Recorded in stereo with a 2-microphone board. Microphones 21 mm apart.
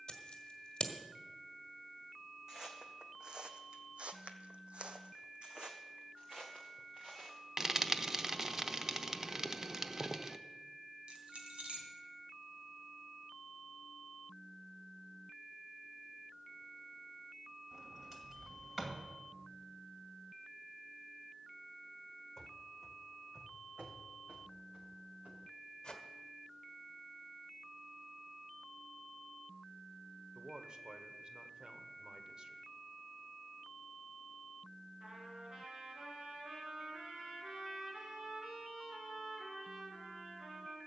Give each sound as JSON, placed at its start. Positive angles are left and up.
{"t": 0.1, "sound": "scissors", "side_deg": 35, "distance_m": 1.4}
{"t": 2.5, "sound": "footsteps", "side_deg": -25, "distance_m": 1.5}
{"t": 7.6, "sound": "frying", "side_deg": -25, "distance_m": 0.6}
{"t": 11.1, "sound": "keys jangling", "side_deg": -55, "distance_m": 2.0}
{"t": 17.7, "sound": "a sliding door", "side_deg": -15, "distance_m": 2.5}
{"t": 22.4, "sound": "running footsteps", "side_deg": 30, "distance_m": 1.7}
{"t": 25.8, "sound": "a whoosh", "side_deg": 35, "distance_m": 1.4}
{"t": 30.4, "sound": "a man speaking", "side_deg": -45, "distance_m": 1.1}
{"t": 35.0, "sound": "a trumpet", "side_deg": -40, "distance_m": 3.5}